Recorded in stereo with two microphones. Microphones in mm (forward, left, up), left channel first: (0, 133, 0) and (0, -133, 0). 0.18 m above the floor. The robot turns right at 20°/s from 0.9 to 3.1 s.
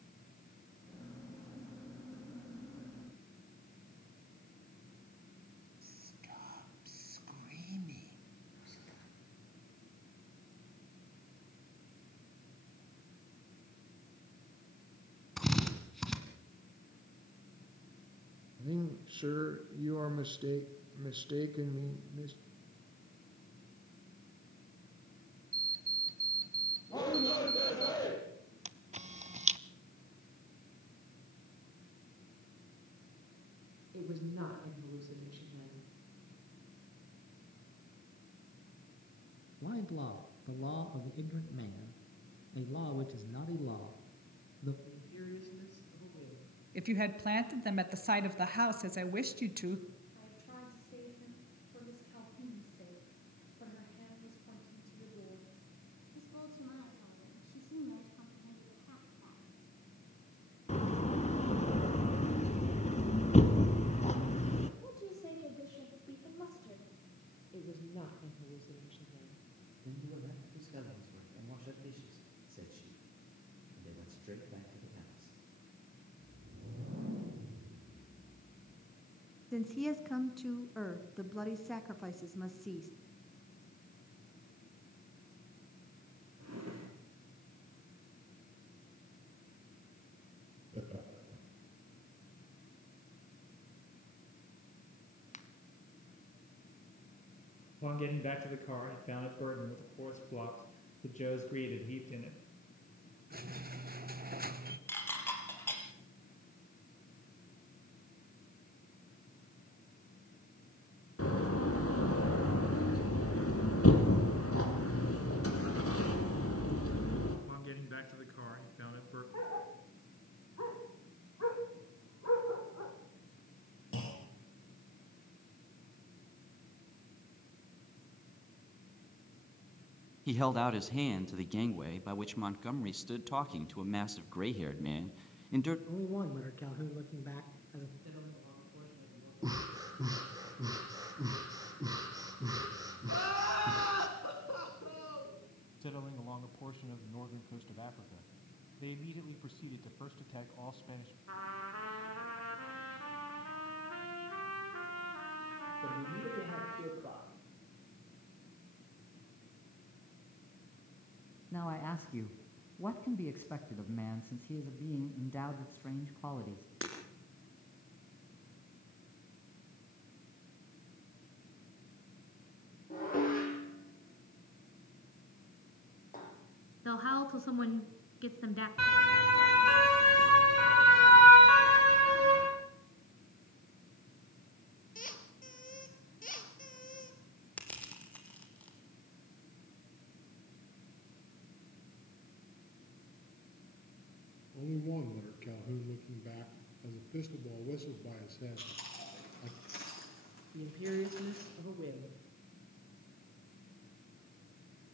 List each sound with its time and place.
5.8 s whispering: 35° right (ahead or behind), 1.5 m
8.6 s whispering: 40° left (ahead or behind), 6 m
15.4 s a drill: centre (ahead or behind), 2 m
18.6 s a man speaking: 15° right (ahead or behind), 2 m
25.5 s an alarm clock: 60° right (ahead or behind), 1.9 m
26.9 s a shout: 15° left (ahead or behind), 5.5 m
28.6 s a camera shutter: 25° right (ahead or behind), 0.6 m
33.9 s a woman speaking: 65° right (ahead or behind), 7 m
39.6 s a man speaking: 45° left (ahead or behind), 1.6 m
44.8 s a woman speaking: 60° left (ahead or behind), 4.5 m
46.8 s a woman speaking: 35° right (ahead or behind), 1.3 m
50.1 s a woman speaking: 35° left (ahead or behind), 8 m
56.1 s a woman speaking: 80° left, 6 m
60.7 s a door slam: 25° left (ahead or behind), 1.6 m
64.8 s a woman speaking: 10° left (ahead or behind), 7 m
67.5 s a woman speaking: 20° left (ahead or behind), 3.5 m
69.8 s a man speaking: 35° right (ahead or behind), 7 m
76.2 s a whoosh: 45° right (ahead or behind), 8 m
79.5 s a woman speaking: centre (ahead or behind), 2 m
86.4 s a drawer: 70° right (ahead or behind), 5 m
90.7 s laughter: 25° right (ahead or behind), 3 m
95.3 s a finger snap: 25° left (ahead or behind), 1.5 m
97.8 s a man speaking: 25° left (ahead or behind), 3 m
103.3 s a squeak: 35° right (ahead or behind), 0.9 m
104.9 s dishes clattering: 10° left (ahead or behind), 4 m
111.2 s a door slam: 55° left (ahead or behind), 3.5 m
117.5 s a man speaking: 50° left (ahead or behind), 2.5 m
119.3 s a dog barking: 75° left (ahead or behind), 3.5 m
123.9 s a clunk: 50° left (ahead or behind), 4 m
130.3 s a man speaking: centre (ahead or behind), 1.2 m
135.9 s a man speaking: 10° left (ahead or behind), 3 m
138.0 s a man speaking: 70° right (ahead or behind), 8 m
139.4 s breathing: 15° right (ahead or behind), 4 m
143.1 s crying: 80° left, 6 m
145.8 s a man speaking: 20° left (ahead or behind), 1.3 m
151.3 s a trumpet: 65° right (ahead or behind), 4 m
155.8 s a man speaking: 25° right (ahead or behind), 7.5 m
161.5 s a man speaking: 5° left (ahead or behind), 1.6 m
166.8 s breaking glass: 50° right (ahead or behind), 5 m
172.9 s dishes clattering: 30° left (ahead or behind), 5 m
176.8 s a woman speaking: 50° left (ahead or behind), 1.8 m
178.8 s a siren: 75° right (ahead or behind), 6.5 m; by 182.5 s 55° right (ahead or behind), 7.5 m
184.9 s a squeak: 30° left (ahead or behind), 2.5 m
187.6 s crushing: 5° left (ahead or behind), 3 m
194.5 s a man speaking: 35° left (ahead or behind), 3 m
198.6 s chewing: 35° left (ahead or behind), 8 m
200.5 s a woman speaking: 50° right (ahead or behind), 3.5 m